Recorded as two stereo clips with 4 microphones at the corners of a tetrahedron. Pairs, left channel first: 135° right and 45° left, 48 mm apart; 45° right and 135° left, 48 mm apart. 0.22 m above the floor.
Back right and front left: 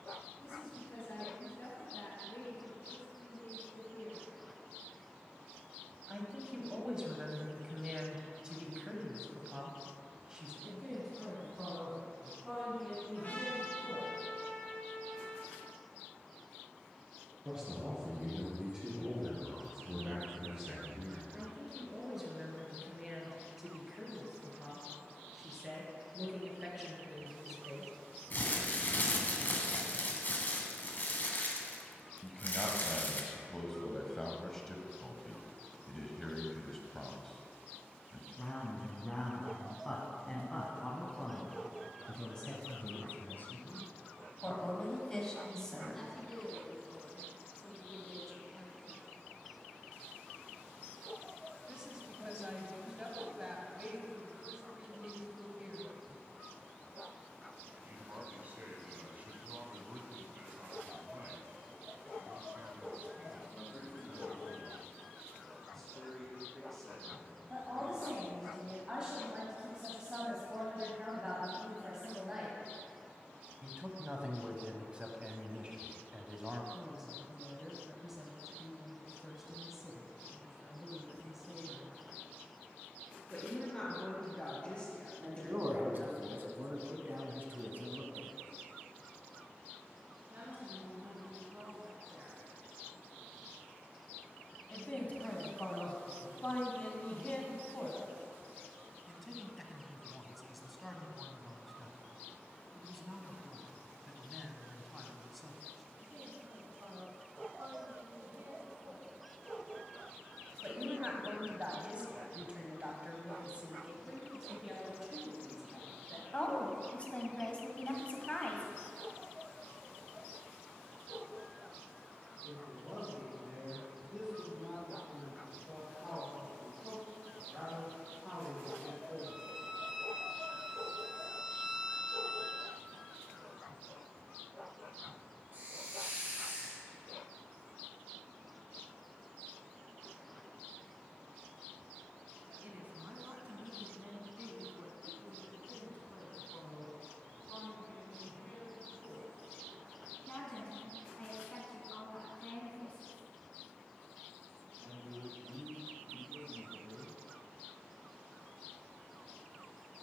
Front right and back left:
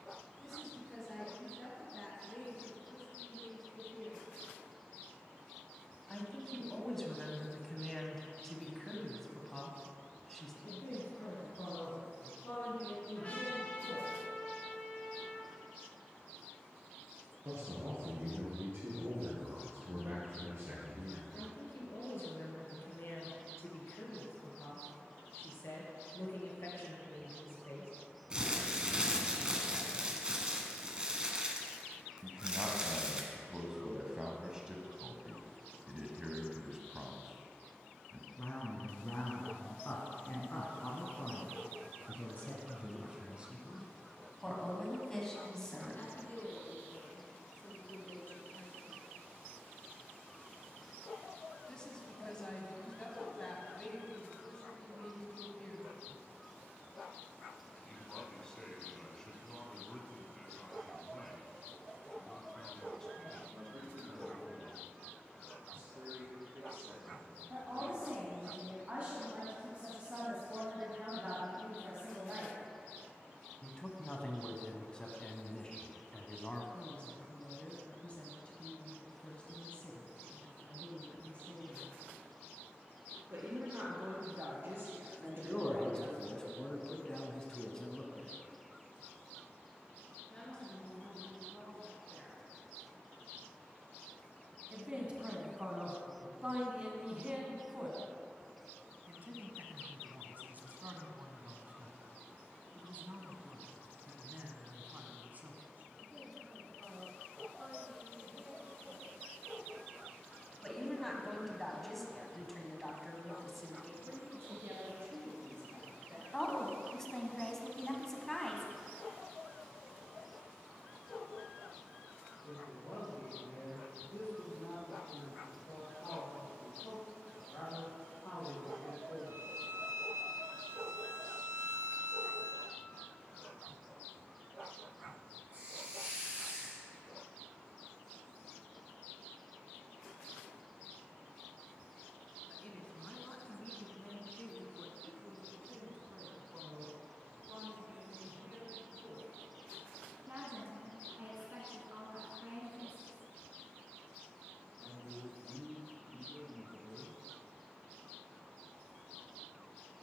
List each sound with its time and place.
0.4 s a woman speaking: 135° right, 3.5 m
6.1 s a woman speaking: 25° left, 1.6 m
10.6 s a man speaking: 40° right, 2.5 m
13.2 s a trumpet: 95° right, 3 m
17.4 s a man speaking: 110° left, 3.5 m
21.3 s a woman speaking: 35° right, 3.5 m
28.3 s crumpling: 165° right, 1.3 m
32.2 s a man speaking: 165° left, 1.1 m
38.4 s a man speaking: 70° right, 1.5 m
42.7 s a man speaking: 165° right, 1.7 m
44.4 s a woman speaking: 95° right, 1.5 m
45.9 s a woman speaking: 60° right, 2.5 m
51.7 s a woman speaking: 5° right, 1.7 m
57.7 s a man speaking: 20° left, 1.8 m
63.5 s a man speaking: 145° left, 3.5 m
67.5 s a woman speaking: 100° left, 1.7 m
73.6 s a man speaking: straight ahead, 1.3 m
76.7 s a woman speaking: 35° right, 1.0 m
83.3 s a woman speaking: 160° left, 3.5 m
85.2 s a man speaking: 20° left, 1.7 m
90.3 s a woman speaking: 15° left, 2.5 m
94.7 s a man speaking: 175° right, 2.0 m
99.1 s a man speaking: 135° left, 1.2 m
106.0 s a man speaking: 50° left, 2.5 m
110.6 s a woman speaking: 35° left, 1.6 m
114.0 s a man speaking: 120° left, 3.5 m
116.3 s a woman speaking: 115° right, 1.3 m
122.4 s a man speaking: 35° right, 4 m
129.3 s a violin: 120° left, 0.5 m
135.5 s a hiss: 85° left, 3.5 m
142.5 s a woman speaking: 10° left, 1.6 m
145.5 s a man speaking: straight behind, 2 m
150.3 s a woman speaking: 165° left, 1.8 m
154.8 s a man speaking: 55° left, 2.5 m